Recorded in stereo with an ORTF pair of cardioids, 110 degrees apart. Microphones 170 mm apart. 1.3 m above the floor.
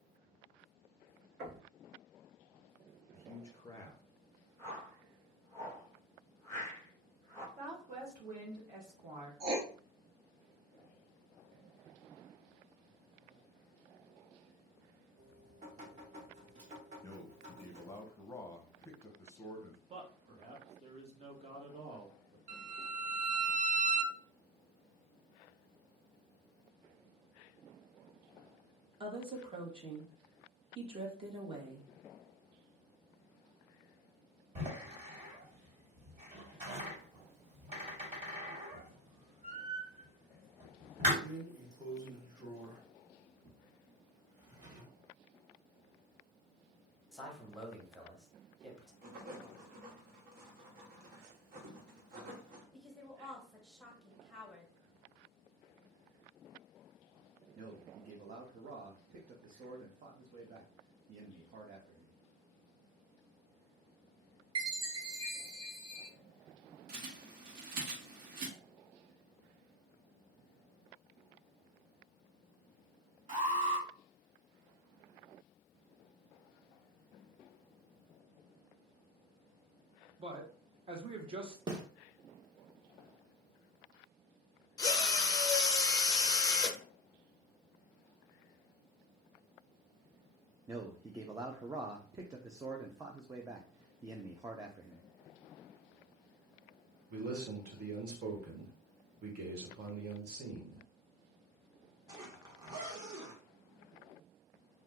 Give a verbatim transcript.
Huge crab. Southwest Wind, Esquire. No, he gave a loud hurrah, picked up the sword, and... But perhaps there is no God at all. Others approaching, he drifted away. Opening and closing the drawer. Aside from loathing Phyllis, it... Because they were all such shocking cowards. No, he gave a loud hurrah, picked up the sword, and fought his way back, the enemy hard after him. But, as we have just... No, he gave a loud hurrah, picked up the sword, and fought his way back, the enemy hard after him. We listen to the unspoken, we gaze upon the unseen.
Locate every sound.
1.4 s knocking: 70° right, 1.0 m
3.1 s a man speaking: 20° left, 1.5 m
4.6 s a whoosh: 15° left, 1.6 m
7.6 s a woman speaking: 50° right, 1.4 m
9.4 s writing: 65° right, 1.0 m
15.2 s dripping: 35° right, 1.7 m
17.0 s a man speaking: 15° left, 1.0 m
19.9 s a man speaking: 35° right, 1.3 m
22.5 s a violin: 45° right, 0.8 m
29.0 s a woman speaking: 30° right, 1.3 m
34.5 s a door slam: 40° right, 2.0 m
41.2 s a drawer: 25° right, 1.5 m
47.1 s a man speaking: straight ahead, 1.4 m
49.0 s writing: 55° right, 1.3 m
52.7 s a woman speaking: straight ahead, 1.2 m
57.5 s a man speaking: 55° right, 0.9 m
64.5 s a chime: 25° right, 1.2 m
66.9 s a bird: 65° right, 1.0 m
73.3 s an alarm: 40° right, 2 m
80.2 s a man speaking: 30° right, 0.9 m
81.7 s a snare drum: 25° right, 1.1 m
84.8 s a drill: 20° left, 0.6 m
90.7 s a man speaking: 15° right, 0.5 m
97.1 s a man speaking: 55° right, 1.3 m
102.1 s a zipper: 20° right, 1.2 m